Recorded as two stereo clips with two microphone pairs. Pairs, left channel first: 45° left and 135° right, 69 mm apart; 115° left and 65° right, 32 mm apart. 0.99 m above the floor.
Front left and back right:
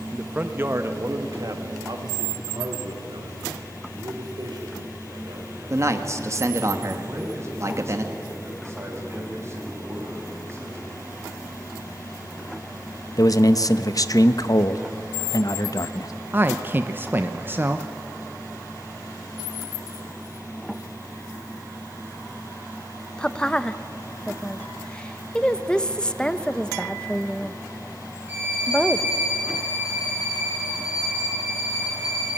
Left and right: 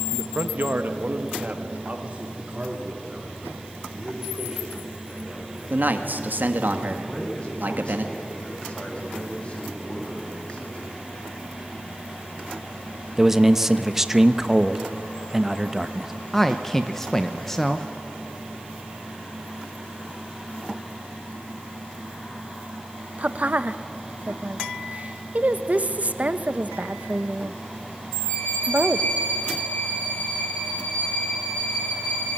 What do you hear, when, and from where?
0.1 s a man speaking: 60° right, 1.5 m; by 6.7 s 145° right, 6.5 m
5.7 s a man speaking: 95° right, 1.9 m
7.0 s a man speaking: 175° left, 5 m
13.2 s a man speaking: 15° left, 0.9 m
16.3 s a man speaking: 170° right, 0.8 m
23.2 s a woman speaking: 35° right, 0.9 m
28.3 s a violin: 160° left, 9 m